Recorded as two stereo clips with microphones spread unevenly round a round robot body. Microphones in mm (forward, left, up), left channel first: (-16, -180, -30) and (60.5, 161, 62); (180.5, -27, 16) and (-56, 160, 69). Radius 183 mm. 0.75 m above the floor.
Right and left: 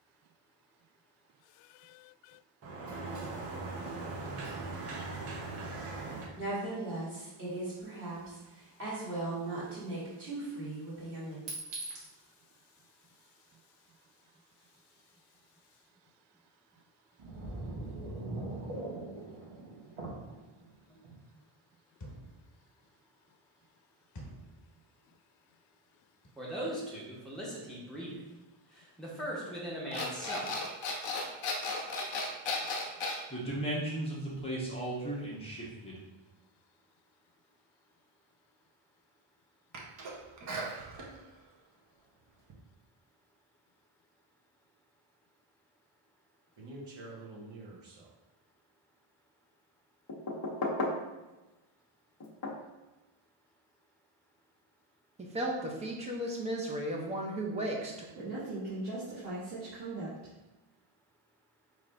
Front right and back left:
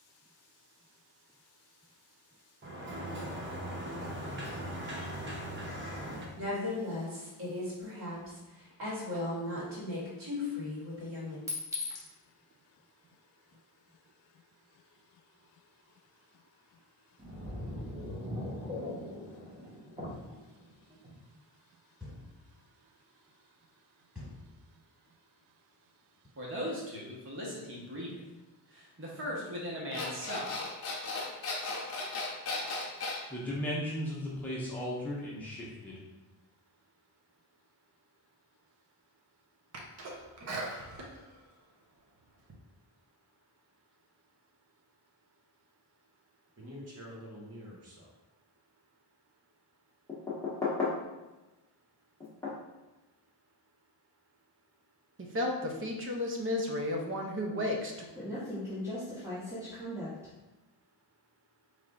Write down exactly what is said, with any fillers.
Nevertheless, it is perhaps as well not to make too free with the youngin. For those two, felicity breatheth, the first within a man's self. The dimensions of the place altered and shifted. Bring your chair a little nearer, so. He felt the featureless misery of one who wakes. But nothing can justify such conduct.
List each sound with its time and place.
2.6 s a sliding door: 115° left, 0.8 m
6.4 s a woman speaking: 140° left, 2 m
11.5 s a clink: 60° left, 1.3 m
17.2 s a splash: 65° left, 1.5 m
22.0 s a thud: 135° right, 0.8 m
26.4 s a man speaking: 175° right, 0.9 m
29.9 s an alarm clock: 90° right, 0.8 m
33.3 s a man speaking: 100° right, 0.9 m
39.7 s a sneeze: 120° left, 0.8 m
46.6 s a man speaking: 100° left, 1.3 m
50.1 s knocking: 115° right, 0.7 m
55.2 s a woman speaking: 160° left, 0.6 m
58.1 s a woman speaking: 50° left, 1.4 m